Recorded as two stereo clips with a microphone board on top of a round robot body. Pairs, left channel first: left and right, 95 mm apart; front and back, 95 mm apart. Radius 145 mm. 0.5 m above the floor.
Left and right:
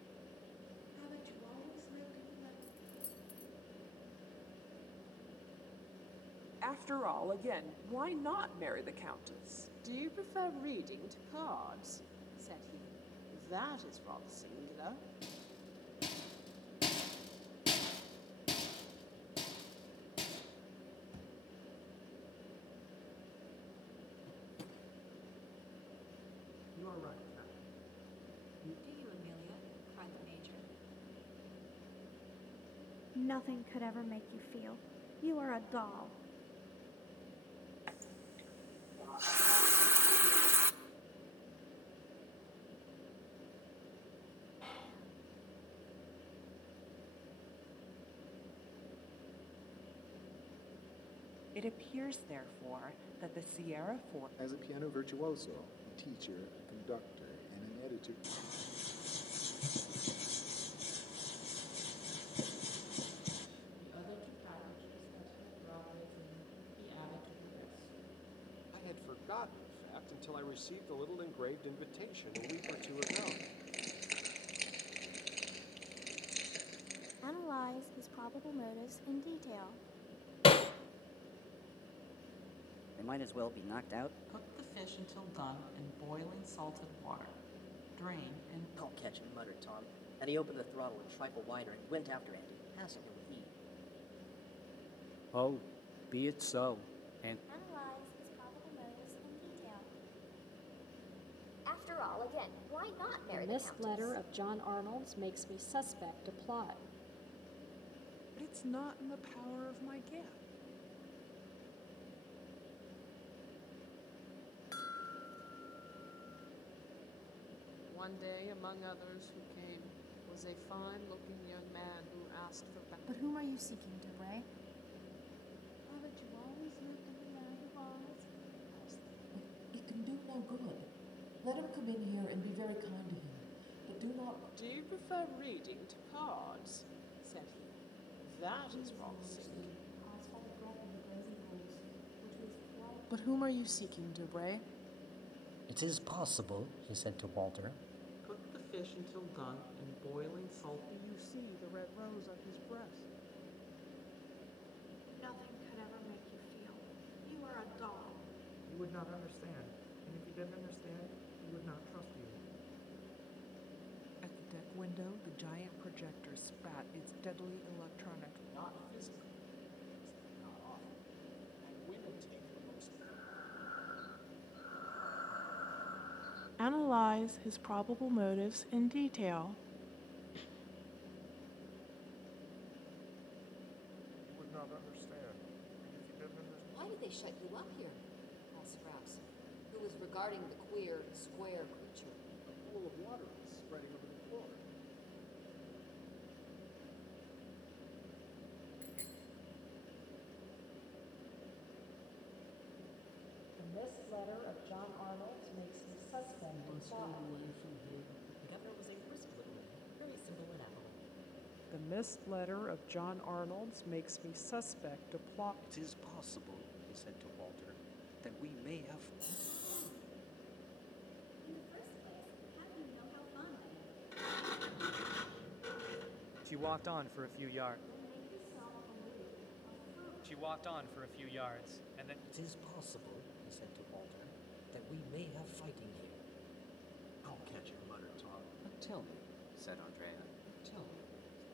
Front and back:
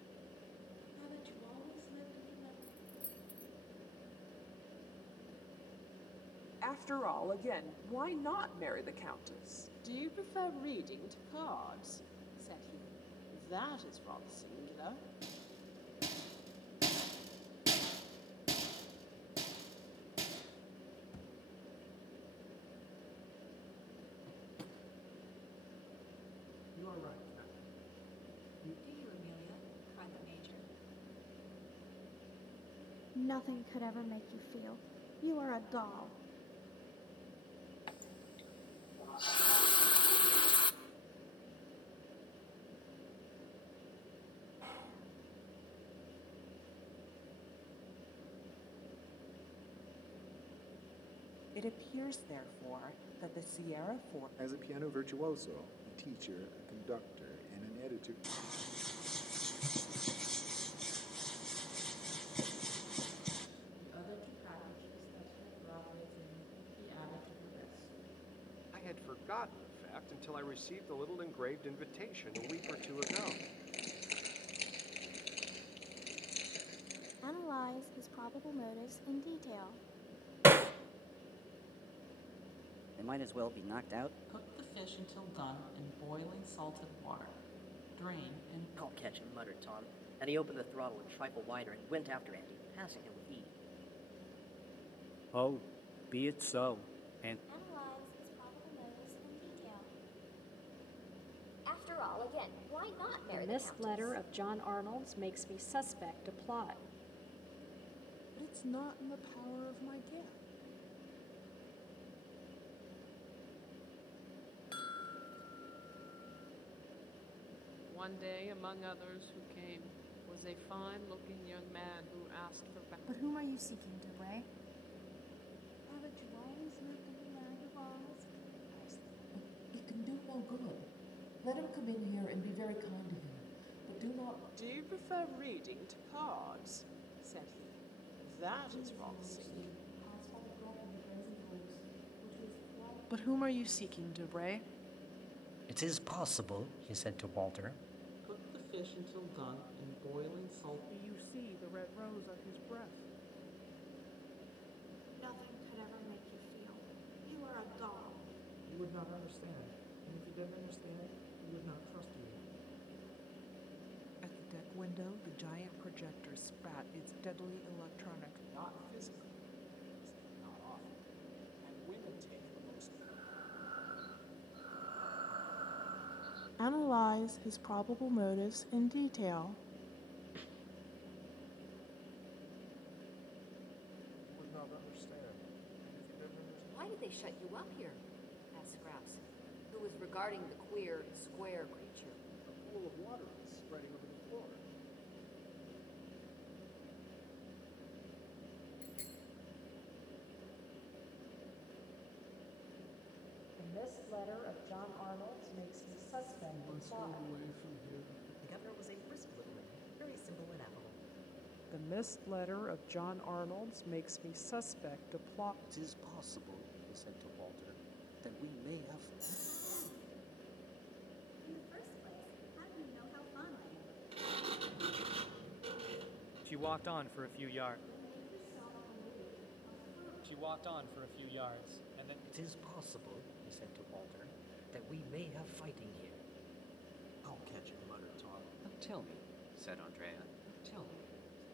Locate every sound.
0.9 s a woman speaking: 30° left, 8.5 m
2.6 s keys jangling: 75° left, 1.8 m
6.6 s a woman speaking: 40° right, 1.6 m
9.8 s a woman speaking: 40° right, 1.4 m
15.2 s a rattle: 125° left, 4.5 m
21.1 s a thud: 45° right, 1.3 m
24.3 s a drawer: 80° left, 4.5 m
26.8 s a man speaking: 30° left, 6 m
28.8 s a woman speaking: 25° right, 8 m
33.1 s a woman speaking: 30° left, 1.4 m
37.9 s a running tap: 25° right, 1.3 m
44.6 s whispering: 160° left, 1.2 m
51.5 s a woman speaking: 15° right, 1.7 m
54.4 s a man speaking: 125° left, 1.7 m
58.2 s scissors: 85° left, 3 m
63.7 s a woman speaking: 55° left, 9 m
68.7 s a man speaking: 75° left, 1.5 m
72.3 s crushing: straight ahead, 6.5 m
77.2 s a woman speaking: 45° left, 1.0 m
80.4 s hammering: 115° left, 0.9 m
83.0 s a man speaking: 135° left, 0.8 m
84.3 s a woman speaking: 30° left, 5 m
88.8 s a man speaking: 110° left, 2 m
95.3 s a man speaking: 60° left, 0.8 m
97.5 s a woman speaking: 25° left, 4.5 m
101.7 s a woman speaking: 40° left, 3 m
103.3 s a woman speaking: 105° right, 1.1 m
108.4 s a woman speaking: 5° left, 1.4 m
114.7 s a chime: 35° left, 1.2 m
117.9 s a woman speaking: 110° left, 1.5 m
123.1 s a woman speaking: 135° right, 1.5 m
125.9 s a woman speaking: 50° left, 1.9 m
129.3 s a woman speaking: 45° right, 6 m
134.6 s a woman speaking: 130° left, 1.8 m
138.7 s a woman speaking: 35° left, 5 m
143.1 s a woman speaking: 75° left, 1.4 m
145.7 s a man speaking: 95° right, 1.2 m
148.2 s a woman speaking: 160° left, 3 m
150.9 s a woman speaking: 60° left, 1.1 m
155.1 s a woman speaking: 130° left, 6 m
158.7 s a man speaking: 165° left, 2.5 m
164.2 s a woman speaking: 45° left, 1.2 m
168.5 s a man speaking: 120° left, 7 m
173.0 s breathing: 145° left, 0.7 m
176.6 s a woman speaking: 15° right, 0.8 m
180.3 s a snare drum: 110° left, 4 m
184.2 s a man speaking: 20° right, 2.5 m
186.7 s a woman speaking: 70° left, 3 m
192.5 s a man speaking: 45° left, 2 m
198.8 s a bicycle bell: 20° left, 8.5 m
203.6 s a woman speaking: 55° left, 4.5 m
206.5 s a woman speaking: 55° left, 8.5 m
208.4 s a man speaking: 60° left, 3.5 m
211.7 s a woman speaking: 45° left, 0.8 m
215.6 s a man speaking: 170° left, 1.1 m
219.2 s a zipper: 55° left, 3.5 m
221.4 s a woman speaking: 60° left, 7.5 m
224.1 s a sliding door: 155° left, 1.8 m
226.4 s a man speaking: 55° right, 0.8 m
227.9 s a woman speaking: 20° left, 7 m
230.2 s a man speaking: 175° left, 1.5 m
232.2 s a man speaking: 105° left, 2.5 m
237.2 s a man speaking: 130° left, 6 m
238.6 s a man speaking: 105° left, 1.7 m
240.5 s a man speaking: 80° left, 5.5 m